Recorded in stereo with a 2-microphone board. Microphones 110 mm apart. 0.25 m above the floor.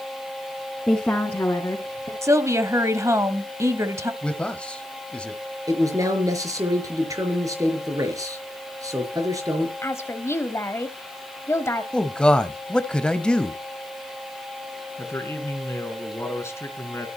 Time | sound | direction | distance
0.9 | a woman speaking | 10° left (ahead or behind) | 3 m
2.2 | a woman speaking | 30° right (ahead or behind) | 1.4 m
4.2 | a man speaking | 10° left (ahead or behind) | 1.3 m
5.7 | a man speaking | 30° right (ahead or behind) | 5 m
9.8 | a woman speaking | 25° left (ahead or behind) | 1.1 m
11.9 | a man speaking | 10° left (ahead or behind) | 0.9 m
15.0 | a man speaking | 25° left (ahead or behind) | 3.5 m